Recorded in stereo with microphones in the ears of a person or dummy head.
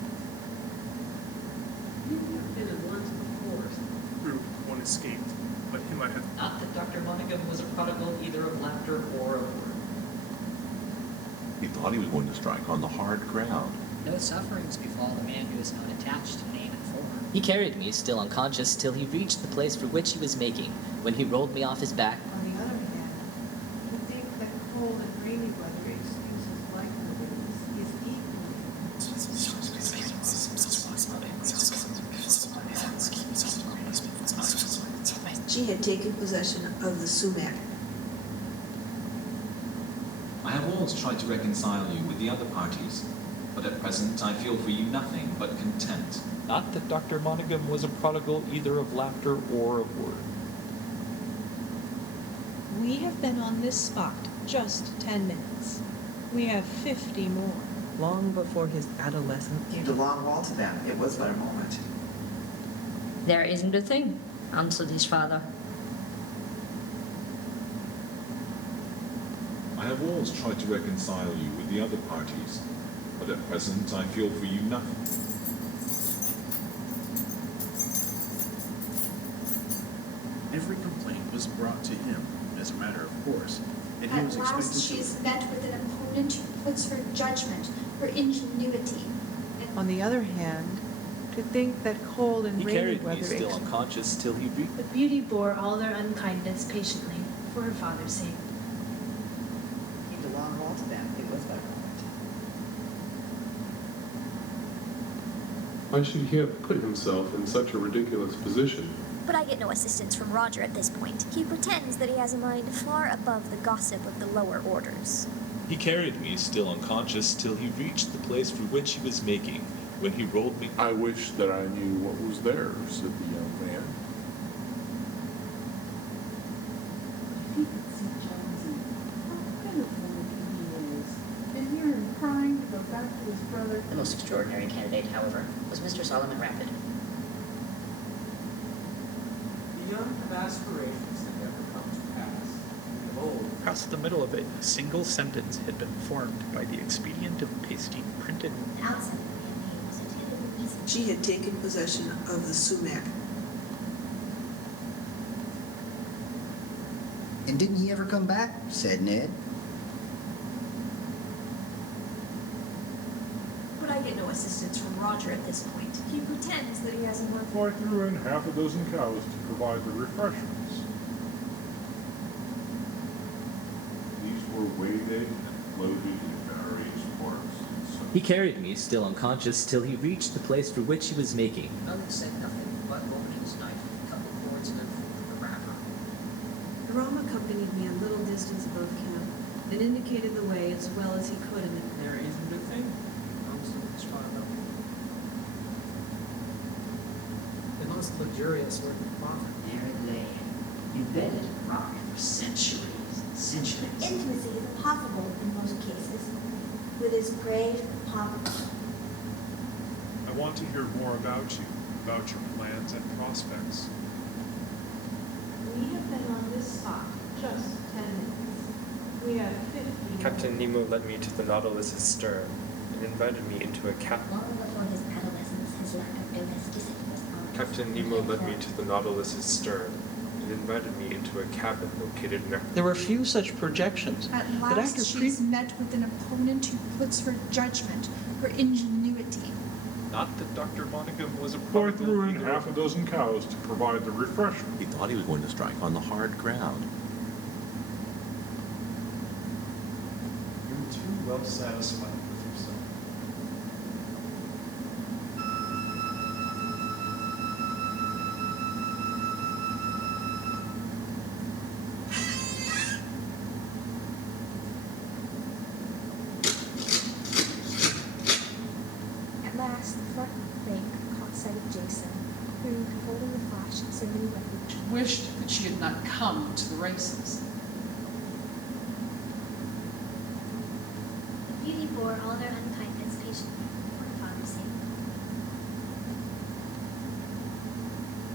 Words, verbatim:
You have been in London before. True, one escaped, but him I have... Not that Doctor Monaghan was a prodigal either of laughter or of work. He thought he was going to strike on the hard ground. No sufferings befall the man who is unattached to name and form. He carried me, still unconscious, till he reached the place for which he was making, when he rolled me off his back. On the other hand, to think that cold and rainy weather excuses likelihood is equally... She had taken possession of the sumac. I have always tried to reconcile you with the other parties, but at present I feel for you nothing but contempt. Not that Doctor Monaghan was a prodigal either of laughter or of word. We have been on this spot just ten minutes. We have fifty more. Long before his adolescence seemed a long while to them. It was but a moment. There isn't a thing, answered his father. I have always tried to reconcile you with the other parties, but at present I feel for you nothing. Every complaint was brought to him, as a matter of course, and he was expected to... At last she is met with an opponent who puts her judgment, her ingenuity. On the other hand, to think that cold and rainy weather... He carried me still unconscious till he reached... But Beauty bore all their unkindness patiently, for her father's sake. He belonged well to them. It was their moment. Why should he have put himself in such a ridiculous position? But I get no assistance from Roger at this point. He pretends that he has a mind far above the gossip of the lower orders. He carried me, still unconscious, till he reached the place for which he was making, when he rolled me... I wish that I knew what was there, said the young man. If he could see Jonesy, how pitiful he is, and hear him crying to go back to his brother... The most extraordinary candidate, however, was Mister Solomon Rapid. Young have aspirations that never come to pass. Of old, across the middle of it, a single sentence had been formed by the expedient of pasting printed. Outside of the name was intended for easy. She had taken possession of the sumac. And didn't he ever come back? Said Ned. But I get no assistance from Roger at this point. He pretends that he hasn't worked. So I threw in half a dozen cows to provide the refreshments. These were weighted and loaded in various parts. So he carried me, still unconscious, till he reached the place for which he was making. None said nothing, but opening his knife, cut the cords and then folded the wrapper. The Rom accompanied me a little distance above camp and indicated the way as well as he could in the... There isn't a thing. Most luxurious work of profit. There it lay, embedded in the rock for centuries and centuries. Intimacy is impossible in most cases, with his great poverty. I want to hear more about you, about your plans and prospects. We have been on this spot just ten minutes. We have fifty. Captain Nemo led me to the Nautilus's stern and invited me into a cap. Long before his adolescence, his lack of domesticity. Captain Nemo led me to the Nautilus's stern and invited me into a cabin located next. There were few such projections. At last, but after she's pre- met with an opponent who puts her judgment, her ingenuity. Not that Doctor Monaghan was a prodigal. I threw in half a dozen cows to provide the refreshment. He thought he was going to strike on the hard ground. You're too well satisfied. Wished that she had not come to the races. Beauty bore all their unkindness patiently for her father's sake.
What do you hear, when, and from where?
2.0 s a woman speaking: 55° left (ahead or behind), 8.5 m
4.2 s a man speaking: 65° right (ahead or behind), 1.5 m
6.3 s a man speaking: 60° left (ahead or behind), 9 m
11.6 s a man speaking: 25° right (ahead or behind), 1.2 m
14.0 s a man speaking: 55° right (ahead or behind), 1.9 m
17.3 s a man speaking: 20° right (ahead or behind), 1.0 m
22.3 s a woman speaking: 75° left (ahead or behind), 6 m
29.0 s whispering: 80° right, 1.7 m
35.5 s a woman speaking: 30° left (ahead or behind), 2.5 m
40.4 s a man speaking: 5° left (ahead or behind), 7.5 m
46.5 s a man speaking: 20° left (ahead or behind), 0.7 m
52.7 s a woman speaking: 40° left (ahead or behind), 0.7 m
58.0 s a woman speaking: 45° right (ahead or behind), 0.6 m
59.7 s a woman speaking: 90° left, 6.5 m
63.3 s a woman speaking: 80° left, 0.8 m
69.8 s a man speaking: 5° right (ahead or behind), 1.5 m
75.0 s keys jangling: 75° left (ahead or behind), 3.5 m
80.5 s a man speaking: 60° right (ahead or behind), 1.5 m
84.1 s a woman speaking: 35° left (ahead or behind), 4 m
89.8 s a woman speaking: 5° right (ahead or behind), 0.7 m
92.6 s a man speaking: 35° right (ahead or behind), 0.9 m
94.8 s a woman speaking: centre (ahead or behind), 4.5 m
100.1 s a woman speaking: 35° right (ahead or behind), 4.5 m
105.9 s a man speaking: 25° left (ahead or behind), 1.2 m
109.3 s a woman speaking: 70° right (ahead or behind), 0.5 m
115.7 s a man speaking: 45° left (ahead or behind), 0.9 m
120.8 s a man speaking: 35° right (ahead or behind), 0.8 m
127.3 s a woman speaking: 15° left (ahead or behind), 1.9 m
133.9 s a man speaking: 50° right (ahead or behind), 4 m
139.7 s a man speaking: 25° left (ahead or behind), 5.5 m
143.6 s a man speaking: 35° right (ahead or behind), 0.7 m
148.8 s a woman speaking: 65° left (ahead or behind), 8 m
150.9 s a woman speaking: 85° left, 2.5 m
157.5 s a man speaking: 65° left (ahead or behind), 1.0 m
163.8 s a woman speaking: 55° left (ahead or behind), 1.6 m
167.5 s a man speaking: 15° right (ahead or behind), 1.1 m
174.2 s a man speaking: 30° left (ahead or behind), 1.8 m
178.1 s a man speaking: 50° right (ahead or behind), 0.6 m
181.8 s a man speaking: 85° left, 4.5 m
186.9 s a woman speaking: 80° right, 1.9 m
191.9 s a woman speaking: 75° right (ahead or behind), 2 m
197.8 s a man speaking: 60° left (ahead or behind), 3.5 m
199.6 s a man speaking: 65° left (ahead or behind), 8.5 m
203.8 s a woman speaking: 30° left (ahead or behind), 6 m
208.4 s writing: 15° left (ahead or behind), 7.5 m
210.3 s a man speaking: 55° left (ahead or behind), 1.5 m
215.6 s a woman speaking: 5° left (ahead or behind), 9 m
220.2 s a man speaking: 55° right (ahead or behind), 1.2 m
224.3 s a woman speaking: 60° left (ahead or behind), 5.5 m
227.5 s a man speaking: 10° left (ahead or behind), 1.8 m
232.8 s a woman speaking: centre (ahead or behind), 1.1 m
234.3 s a woman speaking: 45° right (ahead or behind), 2.0 m
240.1 s a man speaking: 5° left (ahead or behind), 1.3 m
241.7 s a man speaking: 10° right (ahead or behind), 1.3 m
244.8 s a man speaking: 25° right (ahead or behind), 0.6 m
250.7 s a man speaking: 10° right (ahead or behind), 7 m
255.4 s a flute: 35° right (ahead or behind), 3.5 m
262.1 s a squeak: 55° right (ahead or behind), 1.7 m
266.4 s scissors: 65° left (ahead or behind), 4 m
269.4 s a woman speaking: 20° right (ahead or behind), 1.0 m
274.7 s a woman speaking: centre (ahead or behind), 7 m
281.5 s a woman speaking: 55° left (ahead or behind), 3 m